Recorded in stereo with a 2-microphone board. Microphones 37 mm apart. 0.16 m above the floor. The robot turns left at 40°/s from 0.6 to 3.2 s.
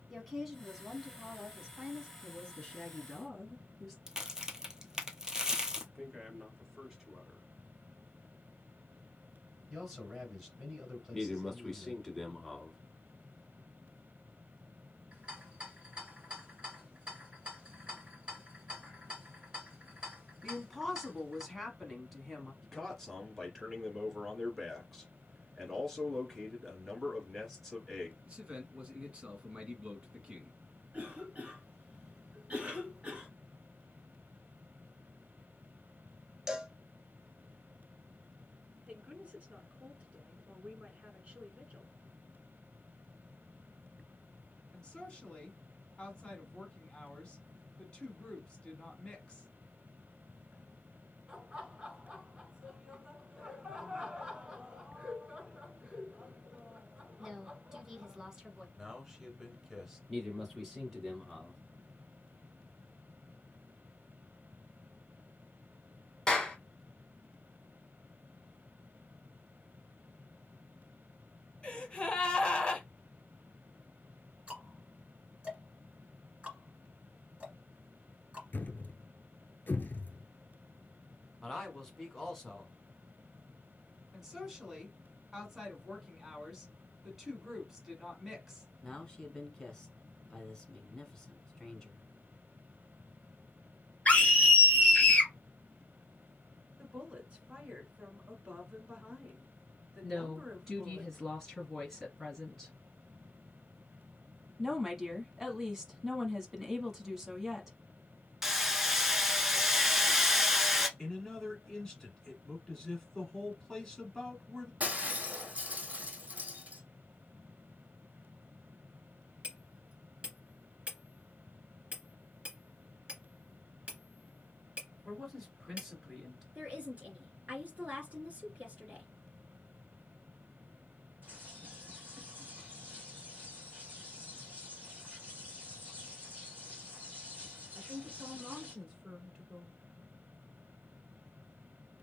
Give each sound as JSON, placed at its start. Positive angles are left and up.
{"t": 0.1, "sound": "a woman speaking", "side_deg": -5, "distance_m": 1.1}
{"t": 2.2, "sound": "a woman speaking", "azimuth_deg": 40, "distance_m": 2.5}
{"t": 4.1, "sound": "a crack", "side_deg": -15, "distance_m": 0.8}
{"t": 6.0, "sound": "a man speaking", "side_deg": -10, "distance_m": 2.0}
{"t": 9.7, "sound": "a man speaking", "side_deg": -10, "distance_m": 2.5}
{"t": 11.1, "sound": "a man speaking", "side_deg": 5, "distance_m": 1.5}
{"t": 15.1, "sound": "a rattle", "side_deg": -25, "distance_m": 2.5}
{"t": 20.4, "sound": "a woman speaking", "side_deg": 0, "distance_m": 1.2}
{"t": 22.6, "sound": "a man speaking", "side_deg": 0, "distance_m": 2.0}
{"t": 28.3, "sound": "a man speaking", "side_deg": -30, "distance_m": 1.5}
{"t": 30.9, "sound": "a cough", "side_deg": -30, "distance_m": 1.9}
{"t": 36.5, "sound": "a cowbell", "side_deg": -15, "distance_m": 0.6}
{"t": 38.9, "sound": "a woman speaking", "side_deg": -30, "distance_m": 2.5}
{"t": 44.7, "sound": "a woman speaking", "side_deg": 15, "distance_m": 1.4}
{"t": 51.3, "sound": "laughter", "side_deg": -25, "distance_m": 1.4}
{"t": 57.2, "sound": "a woman speaking", "side_deg": -15, "distance_m": 1.3}
{"t": 58.8, "sound": "a man speaking", "side_deg": -5, "distance_m": 1.7}
{"t": 60.1, "sound": "a man speaking", "side_deg": -5, "distance_m": 1.6}
{"t": 66.3, "sound": "a clap", "side_deg": 20, "distance_m": 1.1}
{"t": 71.6, "sound": "a gasp", "side_deg": 25, "distance_m": 1.3}
{"t": 74.5, "sound": "ticking", "side_deg": -30, "distance_m": 1.7}
{"t": 78.5, "sound": "a thud", "side_deg": 55, "distance_m": 0.5}
{"t": 81.4, "sound": "a man speaking", "side_deg": 10, "distance_m": 1.3}
{"t": 84.1, "sound": "a woman speaking", "side_deg": -5, "distance_m": 1.6}
{"t": 88.8, "sound": "a man speaking", "side_deg": 15, "distance_m": 1.3}
{"t": 94.0, "sound": "a scream", "side_deg": 30, "distance_m": 1.8}
{"t": 96.8, "sound": "a woman speaking", "side_deg": -25, "distance_m": 1.9}
{"t": 100.0, "sound": "a woman speaking", "side_deg": 5, "distance_m": 1.9}
{"t": 104.6, "sound": "a woman speaking", "side_deg": -10, "distance_m": 1.0}
{"t": 108.4, "sound": "hammering", "side_deg": -10, "distance_m": 0.6}
{"t": 111.0, "sound": "a man speaking", "side_deg": 10, "distance_m": 1.8}
{"t": 114.8, "sound": "breaking glass", "side_deg": -40, "distance_m": 2.0}
{"t": 119.4, "sound": "hammering", "side_deg": -30, "distance_m": 2.0}
{"t": 125.0, "sound": "a man speaking", "side_deg": -5, "distance_m": 1.8}
{"t": 126.5, "sound": "a woman speaking", "side_deg": -35, "distance_m": 2.0}
{"t": 131.2, "sound": "a bird", "side_deg": -45, "distance_m": 1.6}
{"t": 137.8, "sound": "a woman speaking", "side_deg": -10, "distance_m": 2.0}